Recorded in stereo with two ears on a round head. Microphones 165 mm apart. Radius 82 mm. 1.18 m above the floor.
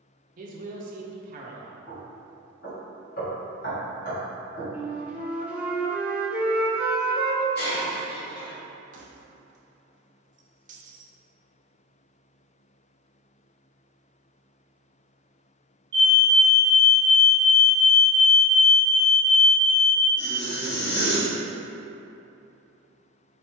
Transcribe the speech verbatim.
His will seemed parallel.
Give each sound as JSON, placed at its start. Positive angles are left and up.
{"t": 0.4, "sound": "a man speaking", "side_deg": -45, "distance_m": 0.6}
{"t": 1.9, "sound": "knocking", "side_deg": 50, "distance_m": 1.8}
{"t": 4.7, "sound": "a flute", "side_deg": -5, "distance_m": 0.5}
{"t": 7.5, "sound": "breaking glass", "side_deg": 55, "distance_m": 1.6}
{"t": 8.9, "sound": "keys jangling", "side_deg": -40, "distance_m": 0.6}
{"t": 15.9, "sound": "a fire alarm", "side_deg": -20, "distance_m": 1.1}
{"t": 20.2, "sound": "a zipper", "side_deg": 60, "distance_m": 1.1}